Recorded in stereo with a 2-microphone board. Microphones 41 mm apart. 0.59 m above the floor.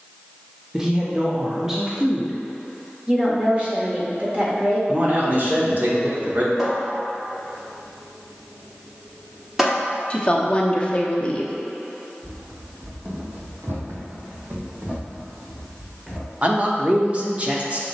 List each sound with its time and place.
0.7 s a woman speaking: 10° right (ahead or behind), 0.8 m
3.1 s a woman speaking: 30° right (ahead or behind), 1.6 m
4.9 s a man speaking: 45° right (ahead or behind), 1.3 m
6.6 s a cupboard door: 10° right (ahead or behind), 1.2 m
10.1 s a woman speaking: 25° left (ahead or behind), 0.8 m
12.2 s running footsteps: 35° right (ahead or behind), 2.0 m; by 16.3 s 20° right (ahead or behind), 2.5 m
16.4 s a man speaking: 30° right (ahead or behind), 0.9 m